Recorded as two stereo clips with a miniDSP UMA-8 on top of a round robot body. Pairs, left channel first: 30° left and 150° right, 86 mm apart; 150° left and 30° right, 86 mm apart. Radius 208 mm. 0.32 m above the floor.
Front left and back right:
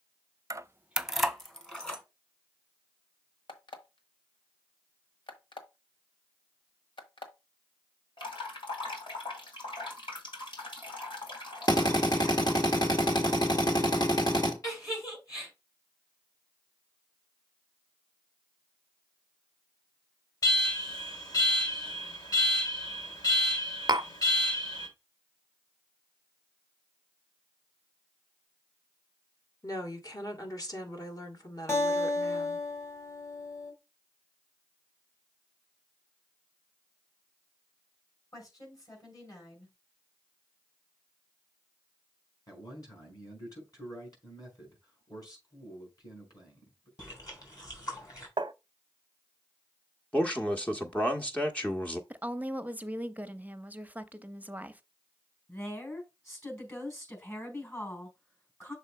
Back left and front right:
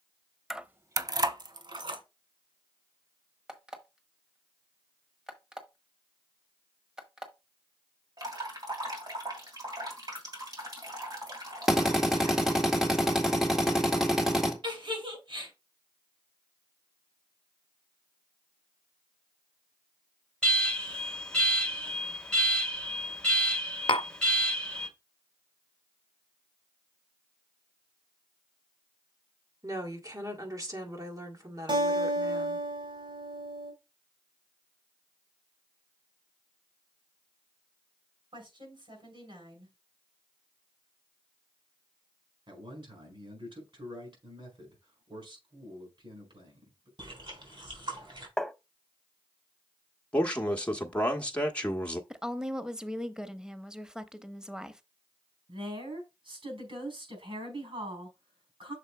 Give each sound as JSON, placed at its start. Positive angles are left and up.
{"t": 0.5, "sound": "keys jangling", "azimuth_deg": -115, "distance_m": 0.7}
{"t": 3.5, "sound": "an alarm clock", "azimuth_deg": 50, "distance_m": 1.4}
{"t": 8.2, "sound": "dripping", "azimuth_deg": 10, "distance_m": 3.0}
{"t": 11.7, "sound": "a drill", "azimuth_deg": 55, "distance_m": 2.5}
{"t": 14.6, "sound": "a giggle", "azimuth_deg": -15, "distance_m": 4.5}
{"t": 20.4, "sound": "an alarm", "azimuth_deg": 70, "distance_m": 1.7}
{"t": 23.9, "sound": "tapping", "azimuth_deg": 170, "distance_m": 0.6}
{"t": 29.6, "sound": "a woman speaking", "azimuth_deg": 0, "distance_m": 2.5}
{"t": 31.7, "sound": "a guitar", "azimuth_deg": -30, "distance_m": 3.0}
{"t": 38.3, "sound": "a woman speaking", "azimuth_deg": -15, "distance_m": 6.0}
{"t": 42.5, "sound": "a man speaking", "azimuth_deg": -15, "distance_m": 4.5}
{"t": 47.0, "sound": "chewing", "azimuth_deg": -15, "distance_m": 3.0}
{"t": 48.4, "sound": "tapping", "azimuth_deg": -125, "distance_m": 0.6}
{"t": 50.1, "sound": "a man speaking", "azimuth_deg": 90, "distance_m": 1.3}
{"t": 52.1, "sound": "a woman speaking", "azimuth_deg": -100, "distance_m": 0.9}
{"t": 55.5, "sound": "a woman speaking", "azimuth_deg": -30, "distance_m": 4.0}